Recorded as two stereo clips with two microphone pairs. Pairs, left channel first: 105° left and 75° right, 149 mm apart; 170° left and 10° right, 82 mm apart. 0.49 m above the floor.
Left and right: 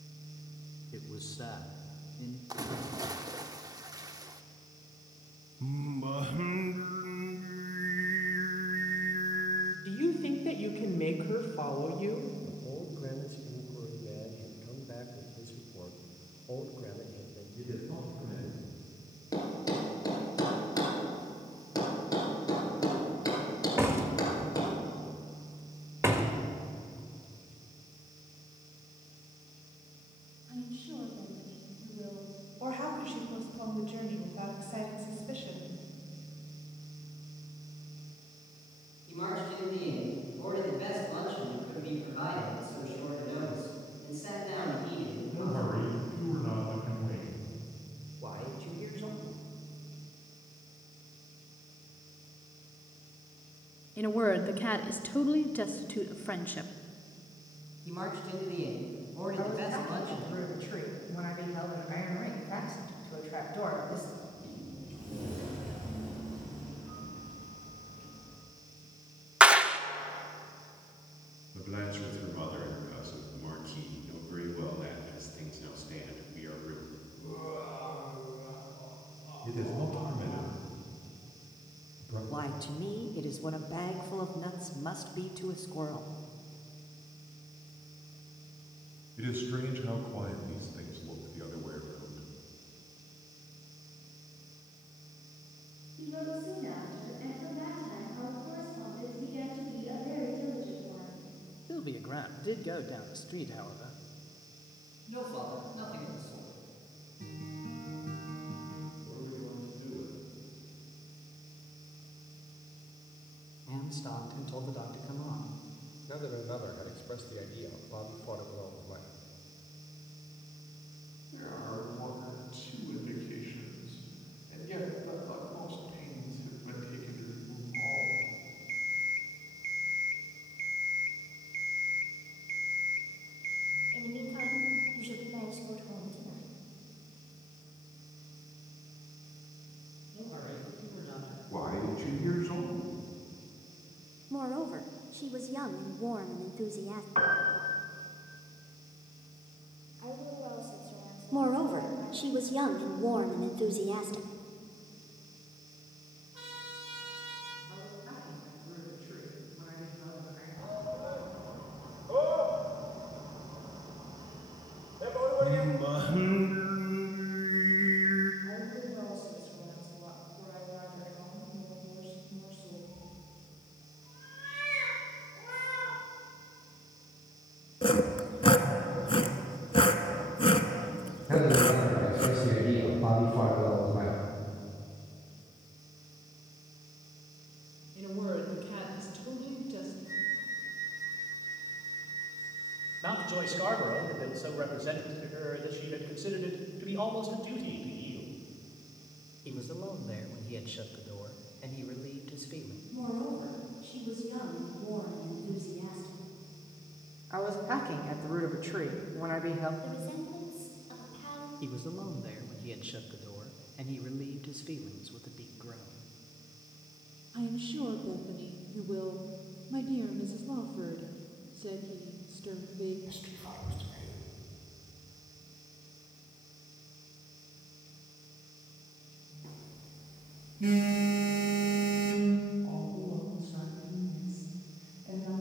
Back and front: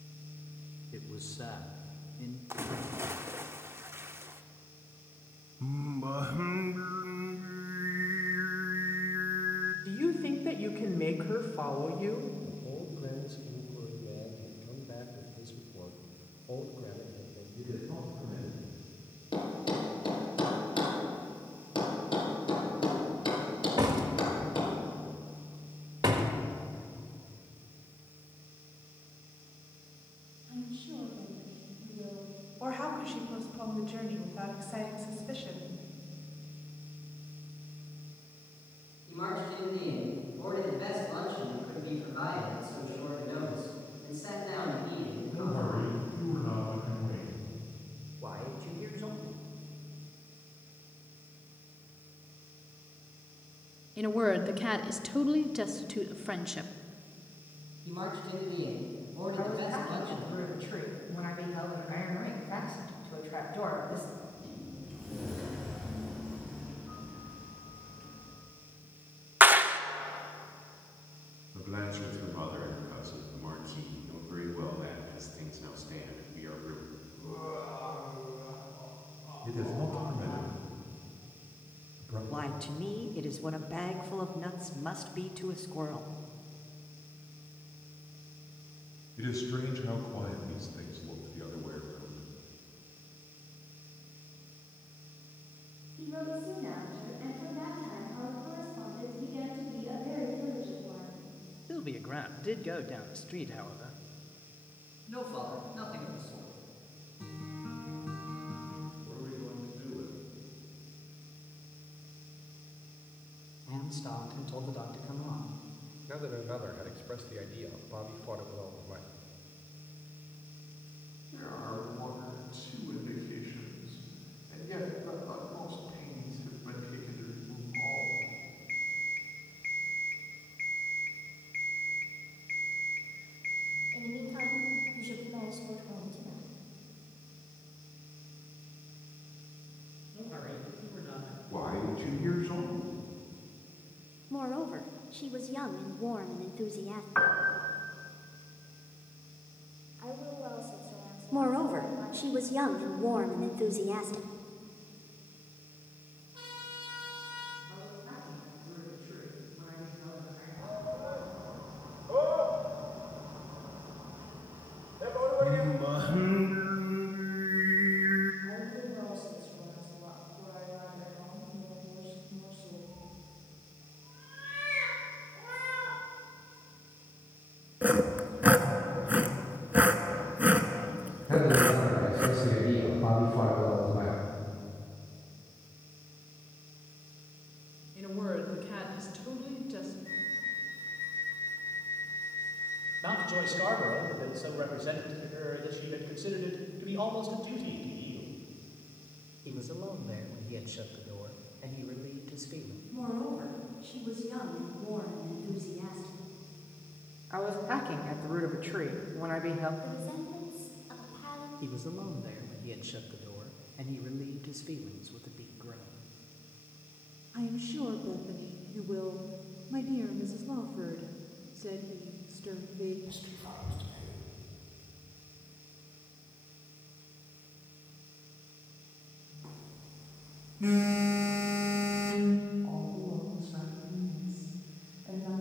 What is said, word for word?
It was sad. In Do you think that you can make her follow you? The old Granite's inquiry man had come back with his report. Old Granite had been beautiful. I'm sure, Beverly, you will. Or how could she postpone the journey without exciting suspicion? He marched in the inn, ordered the best luncheon that could be provided at so short a notice, and sat down and eat it. Don't hurry, you were not looking wait. Why, two years old? In a word, the cat is totally destitute of friendship. He marched into the inn, ordered the best luncheon through a tree when I beheld an iron ring fastened to a trap door of this. The Blanche with her mother and her cousin, the Marquis, know very well that, as things now stand, we are ruined. It is not permitted. Why, to me, it is what a bag full of nuts must be to a squirrel. It is strange how quiet these things look the other way around. He wrote soon after, and from that time our correspondence began to be a very diligent one. Sylvia Grant did go down the street, however. No, Father, nothing of the sort. What are we going to do with it? Anne stopped and told the dog to come on. Now that another had expressed the idea, Bobby fought it with all the might. There are one or two indications, and yet the utmost pains have been taken to remove all. In the meantime, you should be my escort home tonight. Don't worry, you were not. Why, two years old? Moreover, she was young and warm and enthusiastic. I will also say. Moreover, she was young and warm and enthusiastic. Mountjoy Scarborough had been so represented to her that she had considered it to be almost a duty to yield. He was alone there when he had shut the door, and he relieved his feeling. Moreover, she was young and warm and enthusiastic. I was hacking at the root of a tree when I beheld the resemblance of a pallid. He was alone there when he had shut the door, and he relieved his feelings with a deep groan. I am sure, Bethany, you will. My dear Missus Lawford, said he. Sternly. Mystery follows to me. All alone,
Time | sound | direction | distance
0.9 | a man speaking | 155° left | 0.9 m
2.5 | a splash | 30° right | 0.6 m
5.6 | singing | 60° right | 0.6 m
9.8 | a woman speaking | 120° left | 1.2 m
12.4 | a man speaking | straight behind | 1.7 m
17.6 | a man speaking | 50° right | 4 m
19.3 | a thud | 170° left | 2.5 m
23.8 | a door slam | 5° right | 1.7 m
30.5 | a woman speaking | 15° right | 4 m
32.6 | a woman speaking | 105° right | 2.5 m
39.1 | a man speaking | 145° left | 6.5 m
45.3 | a man speaking | 170° right | 3.5 m
48.2 | a man speaking | 50° right | 2 m
54.0 | a woman speaking | 55° left | 0.7 m
57.9 | a man speaking | straight ahead | 3 m
59.4 | a man speaking | 165° left | 3.5 m
64.2 | a sliding door | 105° right | 4 m
69.4 | a clap | 5° right | 0.5 m
71.5 | a man speaking | 65° right | 3 m
77.1 | laughter | 125° left | 2.5 m
79.4 | a man speaking | 65° right | 2.5 m
82.3 | a woman speaking | 95° left | 0.9 m
89.2 | a man speaking | 150° right | 2.5 m
96.0 | a woman speaking | 75° right | 3.5 m
101.7 | a man speaking | 100° left | 0.7 m
105.1 | a man speaking | 110° right | 4.5 m
107.2 | a guitar | 95° right | 1.4 m
109.0 | a man speaking | 110° right | 5 m
113.7 | a man speaking | 160° left | 1.8 m
116.1 | a man speaking | 60° left | 1.5 m
121.3 | a man speaking | 145° left | 4 m
127.7 | an alarm clock | 115° right | 1.1 m
133.9 | a woman speaking | 40° right | 2.5 m
140.1 | a man speaking | 120° right | 6 m
141.5 | a man speaking | 175° left | 4 m
144.3 | a woman speaking | 125° right | 0.7 m
147.2 | a piano | 115° right | 2 m
150.0 | a woman speaking | 65° right | 1.2 m
151.3 | a woman speaking | 50° right | 1.2 m
156.3 | a trumpet | 25° right | 4.5 m
157.7 | a man speaking | 30° right | 4.5 m
160.6 | a shout | 30° right | 1.5 m
165.4 | singing | 25° right | 1.5 m
168.4 | a woman speaking | 30° right | 5.5 m
172.9 | a cat meowing | 85° right | 4.5 m
177.8 | sawing | 55° left | 0.9 m
181.3 | a man speaking | 150° right | 4 m
187.9 | a woman speaking | 110° right | 2 m
190.1 | a flute | 145° right | 2.5 m
193.0 | a man speaking | 15° right | 2.5 m
199.4 | a man speaking | 30° left | 1.6 m
202.9 | a woman speaking | 110° right | 5 m
207.3 | a man speaking | 40° right | 1.4 m
209.8 | a woman speaking | 140° left | 3 m
211.6 | a man speaking | straight ahead | 1.0 m
217.3 | a woman speaking | 40° right | 1.0 m
223.1 | whispering | 20° right | 4 m
229.4 | a phone buzzing | 75° right | 2 m
232.6 | a woman speaking | 75° right | 3 m